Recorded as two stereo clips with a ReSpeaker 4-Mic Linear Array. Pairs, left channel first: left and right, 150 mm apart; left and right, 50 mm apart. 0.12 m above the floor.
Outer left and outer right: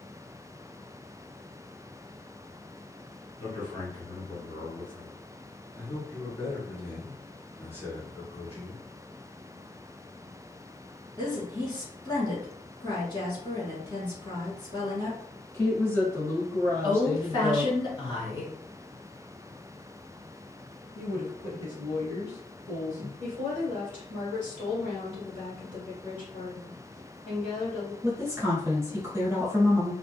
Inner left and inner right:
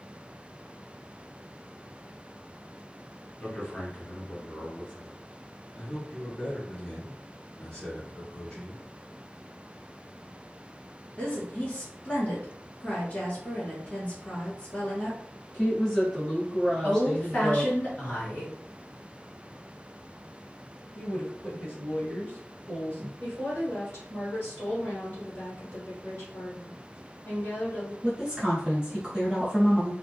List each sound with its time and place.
3.4 s a man speaking: 30° left (ahead or behind), 1.4 m
5.8 s a man speaking: 15° left (ahead or behind), 1.4 m
11.2 s a woman speaking: 30° left (ahead or behind), 1.4 m
15.5 s a woman speaking: 15° left (ahead or behind), 1.4 m
16.8 s a woman speaking: 30° left (ahead or behind), 1.6 m
20.9 s a woman speaking: 25° left (ahead or behind), 1.8 m
23.2 s a woman speaking: 35° left (ahead or behind), 1.4 m
28.0 s a woman speaking: 20° right (ahead or behind), 1.3 m